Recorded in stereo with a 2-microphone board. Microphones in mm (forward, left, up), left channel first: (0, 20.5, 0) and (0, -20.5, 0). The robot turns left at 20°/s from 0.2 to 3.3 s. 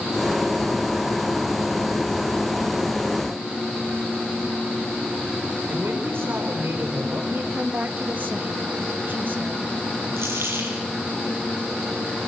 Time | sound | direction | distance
5.7 | a woman speaking | 70° right (ahead or behind) | 5.5 m
7.3 | a woman speaking | 50° right (ahead or behind) | 2.5 m
10.2 | a dropped coin | 80° right | 9 m